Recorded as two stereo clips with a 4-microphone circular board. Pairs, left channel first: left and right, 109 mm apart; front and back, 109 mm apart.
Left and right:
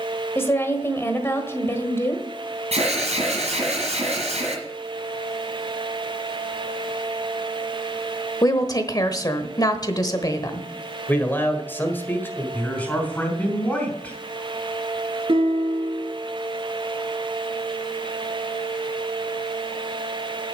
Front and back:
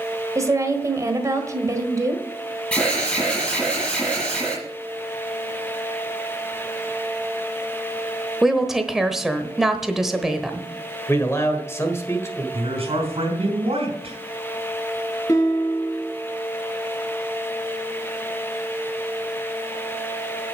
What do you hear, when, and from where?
0.3 s a woman speaking: 140° left, 1.5 m
2.7 s an alarm: 80° right, 6 m
8.4 s a woman speaking: 95° left, 1.1 m
11.1 s a man speaking: 40° left, 1.6 m
12.5 s a man speaking: 165° left, 4 m
15.3 s a guitar: 55° right, 3.5 m